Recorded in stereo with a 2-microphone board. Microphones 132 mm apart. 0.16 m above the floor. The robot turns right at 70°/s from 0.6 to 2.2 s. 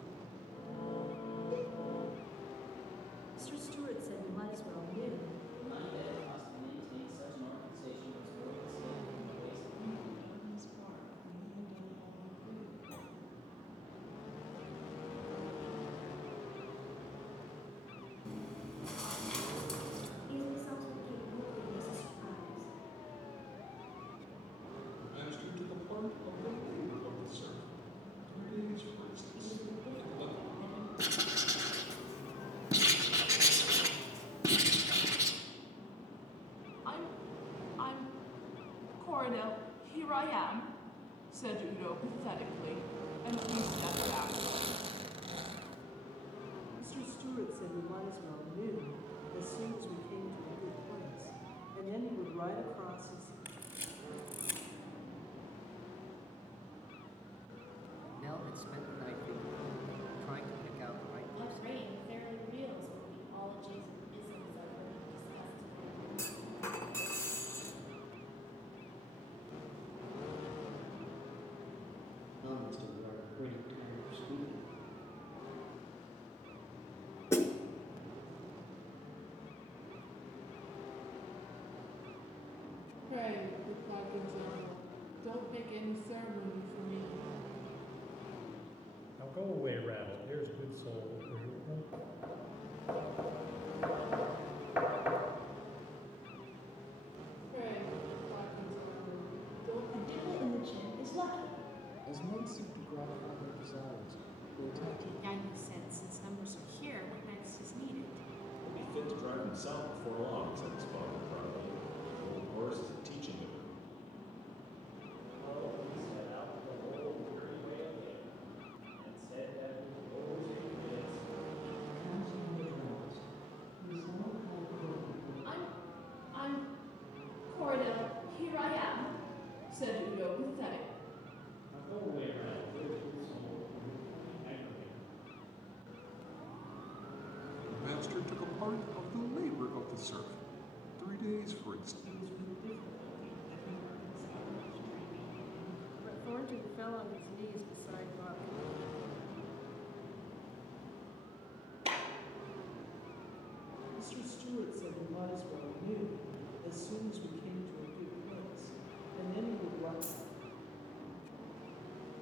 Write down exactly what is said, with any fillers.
Mister Stewart said you might as well knew. My dad cost me to make such an organization was worth the same in the ways of on this part. Even something capable is a surprise. Managed to the part of the labor of the servant. Three days for instance. I'm, I'm Coronel. Here I am, said Udo pathetically, and he stepped back. Mister Stewart said we might as well knew as soon as we came to a good place, and then he would ride across his... Nell had spent the night thinking, trying to pick out the right person. What rain fairly reels with the ologies and isms I've heard discussed. Honestly, we are pretty tired of speaking. Pray, replied the general, don't make any ceremony for me. Now go away, Rattle. Here's a good soul. Pray, replied the general, don't... A dimple in the chin is lucky. As men seek to gratify their desires, they attempt to... Yankee said, since numbers are here, what next is needed? He'll be fit to drive himself before long, said his father proudly. The old horse is teaching him. Oh, he set out the whole weary way of it, and said that he would always be this. I'm... I'm... Coronel, here I am, said Udo pathetic. Now go away, Rattle. The master took a part of the labor of the servant. Three days, for instance. But Thornton fell on his knees beside Buck. Mister Stewart said we might as well knew as soon as we came to a good place, and then he would walk.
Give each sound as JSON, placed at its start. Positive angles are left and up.
{"t": 1.5, "sound": "a cowbell", "side_deg": 35, "distance_m": 7.0}
{"t": 3.4, "sound": "a woman speaking", "side_deg": 0, "distance_m": 2.0}
{"t": 5.5, "sound": "a man speaking", "side_deg": -40, "distance_m": 7.5}
{"t": 9.8, "sound": "a woman speaking", "side_deg": -65, "distance_m": 3.5}
{"t": 12.9, "sound": "a clunk", "side_deg": 15, "distance_m": 2.0}
{"t": 18.2, "sound": "chewing", "side_deg": 5, "distance_m": 1.6}
{"t": 20.3, "sound": "a woman speaking", "side_deg": -10, "distance_m": 2.5}
{"t": 25.0, "sound": "a man speaking", "side_deg": -70, "distance_m": 5.0}
{"t": 29.4, "sound": "a woman speaking", "side_deg": -75, "distance_m": 5.0}
{"t": 31.0, "sound": "writing", "side_deg": -25, "distance_m": 1.2}
{"t": 36.9, "sound": "a woman speaking", "side_deg": 20, "distance_m": 1.4}
{"t": 43.3, "sound": "a zipper", "side_deg": -45, "distance_m": 0.7}
{"t": 46.8, "sound": "a woman speaking", "side_deg": -15, "distance_m": 1.2}
{"t": 53.5, "sound": "a camera shutter", "side_deg": -15, "distance_m": 1.7}
{"t": 58.2, "sound": "a man speaking", "side_deg": -10, "distance_m": 1.1}
{"t": 61.3, "sound": "a woman speaking", "side_deg": -70, "distance_m": 4.0}
{"t": 66.2, "sound": "a clunk", "side_deg": 20, "distance_m": 0.9}
{"t": 72.4, "sound": "a man speaking", "side_deg": -50, "distance_m": 3.5}
{"t": 77.3, "sound": "a snare drum", "side_deg": 20, "distance_m": 0.9}
{"t": 83.1, "sound": "a woman speaking", "side_deg": -55, "distance_m": 3.0}
{"t": 89.2, "sound": "a man speaking", "side_deg": -20, "distance_m": 2.0}
{"t": 91.9, "sound": "knocking", "side_deg": -10, "distance_m": 2.5}
{"t": 97.5, "sound": "a woman speaking", "side_deg": -75, "distance_m": 4.5}
{"t": 99.9, "sound": "a woman speaking", "side_deg": -60, "distance_m": 2.5}
{"t": 102.1, "sound": "a woman speaking", "side_deg": 25, "distance_m": 3.0}
{"t": 105.2, "sound": "a woman speaking", "side_deg": -15, "distance_m": 1.6}
{"t": 108.7, "sound": "a man speaking", "side_deg": -55, "distance_m": 3.0}
{"t": 115.4, "sound": "a man speaking", "side_deg": -65, "distance_m": 7.5}
{"t": 121.8, "sound": "a woman speaking", "side_deg": -80, "distance_m": 6.5}
{"t": 125.4, "sound": "a woman speaking", "side_deg": -30, "distance_m": 3.0}
{"t": 131.7, "sound": "a man speaking", "side_deg": -75, "distance_m": 5.0}
{"t": 137.7, "sound": "a man speaking", "side_deg": -25, "distance_m": 1.1}
{"t": 142.0, "sound": "a woman speaking", "side_deg": -65, "distance_m": 4.0}
{"t": 146.0, "sound": "a woman speaking", "side_deg": 10, "distance_m": 1.1}
{"t": 151.8, "sound": "a clap", "side_deg": -55, "distance_m": 2.5}
{"t": 154.0, "sound": "a woman speaking", "side_deg": -55, "distance_m": 3.5}
{"t": 160.0, "sound": "a dropped coin", "side_deg": -40, "distance_m": 4.0}